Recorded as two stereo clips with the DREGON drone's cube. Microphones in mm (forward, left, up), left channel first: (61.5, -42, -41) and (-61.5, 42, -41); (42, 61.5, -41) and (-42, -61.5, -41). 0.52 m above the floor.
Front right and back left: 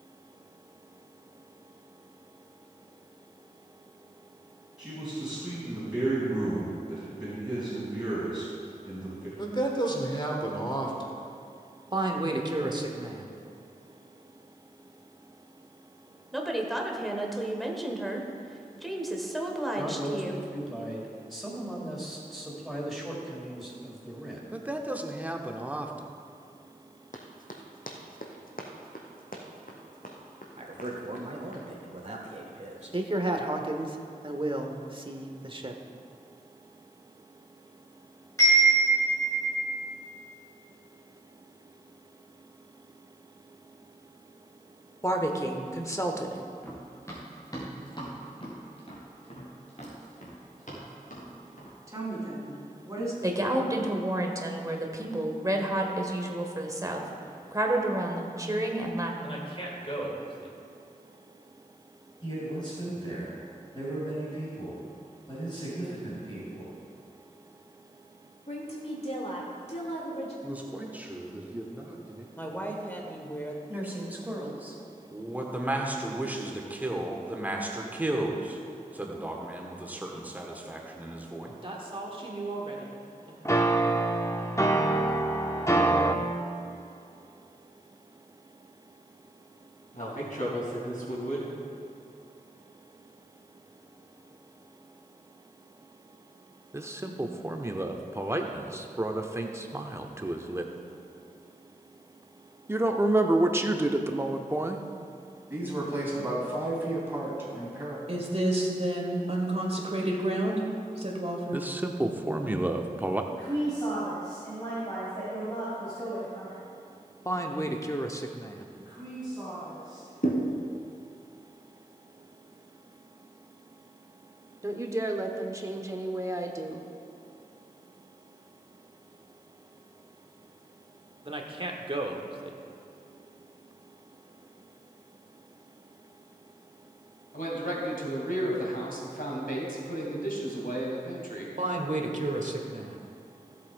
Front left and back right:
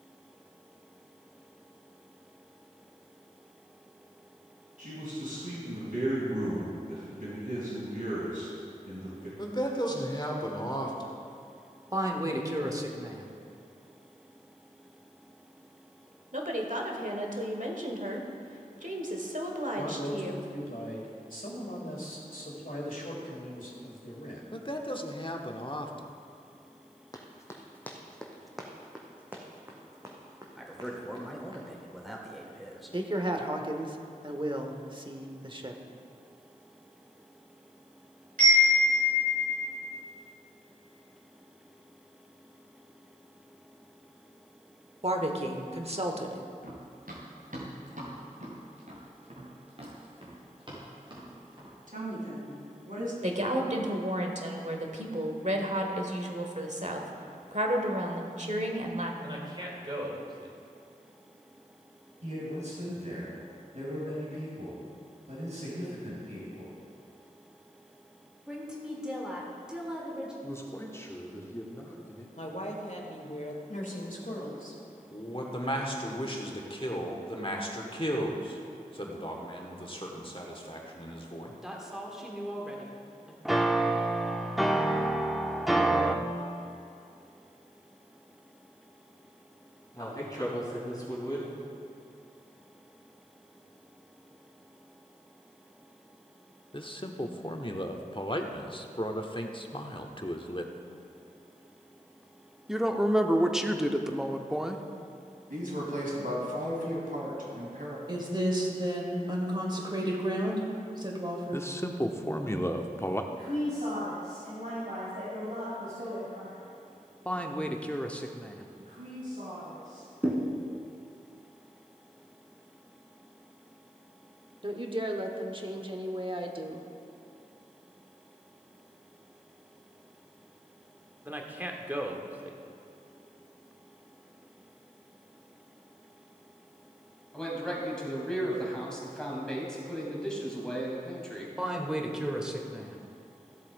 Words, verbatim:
She was to sleep in the very room that had been his and Mira's in the picture. But that doesn't happen often. Fine way to cure a sick man. Nobody thought of Hannah until you mentioned her. James is so obliged to you. Replied, some among us supply the shortcomings of the rent. But that doesn't happen often. I prefer to warm my own opinion without the egg pits. Take your hat, Hawkins, and we'll see the ship. Barbicane consulted. Tell me then, what is... They galloped into Warrenton, where the people, red hot as usual for the South, crowded around them, cheering and laughing. And I can't go. He had once stood there. There were many people, but insignificant people. Bring to me Dilla. Dilla the rich... was quite sure that he had not. My wife had me wear nursing the squirrels. What the master wishes to kill, the master kills, said the dog man with a certain satisfaction in his voice. That's all she knew already. I'll make trouble for Miss Woodward. This simple formula of politeness brought a faint smile to his lip. You don't remember what you did at the Mullet, boy? These were placed about five feet apart in parallel. Is this, then, unconsecrated ground? Said Walford. This simple formula of politeness. Queen saw this, and likewise that your love was stolen from her. Fine way to cure a sick man. Queen saw this. Don't you dare let them change any way I do. Then I can't go. I went directly to the rear of the house and found Bates putting the dishes away in the pantry. Fine way to cure a sick man.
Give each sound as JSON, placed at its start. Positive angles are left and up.
{"t": 4.8, "sound": "a man speaking", "azimuth_deg": -130, "distance_m": 4.5}
{"t": 9.4, "sound": "a man speaking", "azimuth_deg": 10, "distance_m": 1.4}
{"t": 11.9, "sound": "a woman speaking", "azimuth_deg": -175, "distance_m": 1.3}
{"t": 16.3, "sound": "a woman speaking", "azimuth_deg": -125, "distance_m": 1.5}
{"t": 19.8, "sound": "a man speaking", "azimuth_deg": 55, "distance_m": 1.7}
{"t": 24.5, "sound": "a man speaking", "azimuth_deg": 75, "distance_m": 0.8}
{"t": 27.1, "sound": "running footsteps", "azimuth_deg": -10, "distance_m": 1.6}
{"t": 30.6, "sound": "a man speaking", "azimuth_deg": 145, "distance_m": 1.8}
{"t": 32.9, "sound": "a man speaking", "azimuth_deg": -170, "distance_m": 1.0}
{"t": 38.4, "sound": "a chime", "azimuth_deg": -105, "distance_m": 4.5}
{"t": 45.0, "sound": "a woman speaking", "azimuth_deg": -100, "distance_m": 1.1}
{"t": 46.6, "sound": "running footsteps", "azimuth_deg": -110, "distance_m": 3.0}
{"t": 51.9, "sound": "a woman speaking", "azimuth_deg": -145, "distance_m": 3.5}
{"t": 53.2, "sound": "a woman speaking", "azimuth_deg": -150, "distance_m": 1.4}
{"t": 59.2, "sound": "a man speaking", "azimuth_deg": -75, "distance_m": 2.0}
{"t": 62.2, "sound": "a man speaking", "azimuth_deg": -90, "distance_m": 3.5}
{"t": 68.5, "sound": "a woman speaking", "azimuth_deg": -40, "distance_m": 1.6}
{"t": 70.4, "sound": "a man speaking", "azimuth_deg": 85, "distance_m": 1.3}
{"t": 72.4, "sound": "a woman speaking", "azimuth_deg": 40, "distance_m": 1.5}
{"t": 73.7, "sound": "a woman speaking", "azimuth_deg": 70, "distance_m": 1.7}
{"t": 75.1, "sound": "a man speaking", "azimuth_deg": 75, "distance_m": 1.4}
{"t": 81.6, "sound": "a woman speaking", "azimuth_deg": 150, "distance_m": 1.3}
{"t": 83.5, "sound": "a piano", "azimuth_deg": -35, "distance_m": 0.7}
{"t": 89.9, "sound": "a man speaking", "azimuth_deg": -10, "distance_m": 3.5}
{"t": 96.7, "sound": "a man speaking", "azimuth_deg": 85, "distance_m": 0.8}
{"t": 102.7, "sound": "a woman speaking", "azimuth_deg": 155, "distance_m": 0.6}
{"t": 105.5, "sound": "a man speaking", "azimuth_deg": -140, "distance_m": 3.5}
{"t": 108.1, "sound": "a woman speaking", "azimuth_deg": 180, "distance_m": 2.0}
{"t": 111.5, "sound": "a man speaking", "azimuth_deg": 90, "distance_m": 0.6}
{"t": 113.3, "sound": "a woman speaking", "azimuth_deg": -95, "distance_m": 3.0}
{"t": 117.2, "sound": "a woman speaking", "azimuth_deg": -10, "distance_m": 0.7}
{"t": 118.8, "sound": "a woman speaking", "azimuth_deg": -125, "distance_m": 4.0}
{"t": 120.2, "sound": "a thud", "azimuth_deg": -45, "distance_m": 1.6}
{"t": 124.6, "sound": "a woman speaking", "azimuth_deg": -155, "distance_m": 1.0}
{"t": 131.2, "sound": "a man speaking", "azimuth_deg": 165, "distance_m": 1.0}
{"t": 137.3, "sound": "a man speaking", "azimuth_deg": -30, "distance_m": 3.0}
{"t": 141.6, "sound": "a woman speaking", "azimuth_deg": 150, "distance_m": 1.4}